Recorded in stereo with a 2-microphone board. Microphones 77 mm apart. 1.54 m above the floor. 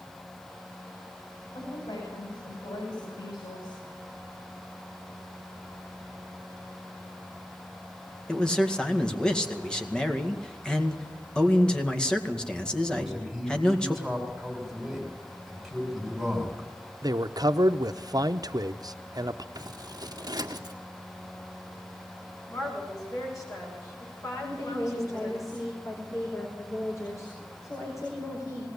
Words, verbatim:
Ano ba yung tungkol si Jesus? It was Sir Simon's wish that we should marry, and owing to my circumstances, I had no choice. They were covered with fine twigs and a... Margaret was very stylish. Five pounds to the seat by the favor of the villagers, so I take no heed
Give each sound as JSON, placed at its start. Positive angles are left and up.
{"t": 1.5, "sound": "a woman speaking", "side_deg": 80, "distance_m": 6.0}
{"t": 8.3, "sound": "a man speaking", "side_deg": 10, "distance_m": 1.9}
{"t": 12.9, "sound": "a man speaking", "side_deg": 5, "distance_m": 7.0}
{"t": 17.0, "sound": "a man speaking", "side_deg": -55, "distance_m": 0.7}
{"t": 19.6, "sound": "scissors", "side_deg": -60, "distance_m": 1.9}
{"t": 22.5, "sound": "a woman speaking", "side_deg": 45, "distance_m": 8.0}
{"t": 24.4, "sound": "a woman speaking", "side_deg": 40, "distance_m": 4.5}